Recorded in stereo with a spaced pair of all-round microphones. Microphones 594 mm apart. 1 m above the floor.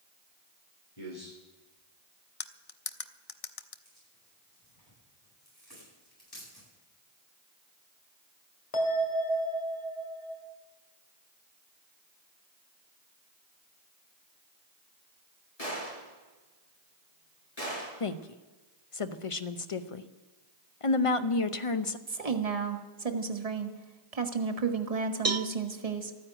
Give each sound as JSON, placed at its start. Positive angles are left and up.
{"t": 1.0, "sound": "a man speaking", "side_deg": 50, "distance_m": 9.5}
{"t": 2.4, "sound": "cutlery clinking", "side_deg": 70, "distance_m": 0.8}
{"t": 3.9, "sound": "tearing paper", "side_deg": 40, "distance_m": 9.5}
{"t": 8.7, "sound": "a bell", "side_deg": 65, "distance_m": 2.0}
{"t": 15.6, "sound": "a gunshot", "side_deg": 85, "distance_m": 7.5}
{"t": 18.0, "sound": "a woman speaking", "side_deg": 60, "distance_m": 0.9}
{"t": 22.1, "sound": "a woman speaking", "side_deg": -80, "distance_m": 1.5}
{"t": 25.2, "sound": "a cowbell", "side_deg": -25, "distance_m": 0.8}